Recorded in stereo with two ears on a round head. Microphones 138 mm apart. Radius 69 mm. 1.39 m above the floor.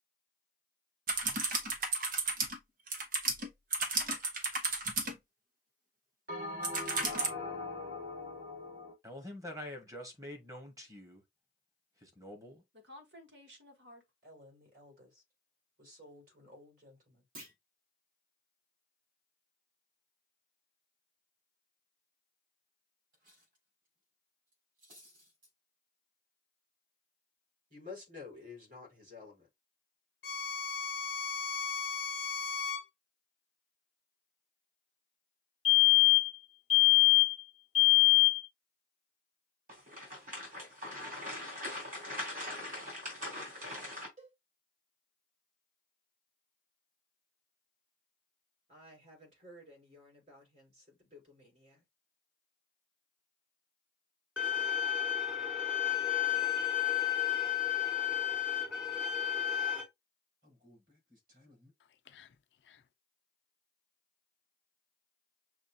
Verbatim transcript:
Tell him that I have just made known to you his noble... The confrontation of hard... Ellen, the eldest, was sold to an old gentleman. You must know it is not his element. I haven't heard any yarn about him, said the bibliomaniac. I'm going back this time. I can, yeah.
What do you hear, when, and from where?
1.1 s typing on a keyboard: 55° right (ahead or behind), 0.8 m
6.3 s a bell: 65° right (ahead or behind), 3 m
9.0 s a man speaking: 20° right (ahead or behind), 1.2 m
12.7 s a woman speaking: 80° right, 1.4 m
14.2 s a woman speaking: 60° right (ahead or behind), 3.5 m
17.4 s a clunk: 60° right (ahead or behind), 1.3 m
23.1 s cutlery clinking: 55° right (ahead or behind), 4.5 m
27.7 s a woman speaking: 55° right (ahead or behind), 4.5 m
30.2 s a violin: 70° left (ahead or behind), 0.8 m
35.6 s a fire alarm: 35° left (ahead or behind), 0.9 m
39.7 s a rattle: 55° right (ahead or behind), 3 m
44.2 s a cowbell: 50° right (ahead or behind), 2.0 m
48.7 s a woman speaking: 50° right (ahead or behind), 4.5 m
54.4 s a violin: 10° right (ahead or behind), 1.4 m
60.4 s a man speaking: 60° right (ahead or behind), 4.5 m
61.8 s whispering: 85° left, 0.6 m